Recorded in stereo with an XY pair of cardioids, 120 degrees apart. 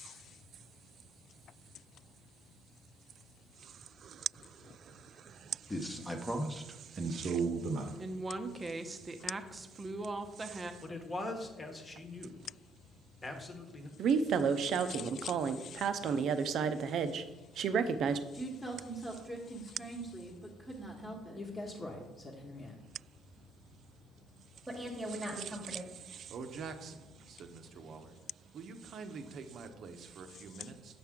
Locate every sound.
5.7 s a man speaking: 20° left, 1.1 m; by 7.9 s 70° right, 0.9 m
8.0 s a woman speaking: 20° right, 0.7 m
10.8 s a man speaking: 20° left, 1.2 m
14.0 s a woman speaking: 55° right, 0.6 m
18.3 s a woman speaking: 5° left, 1.2 m
21.4 s a woman speaking: 30° left, 1.1 m
24.7 s a woman speaking: 15° right, 1.2 m
26.3 s a man speaking: 55° right, 0.8 m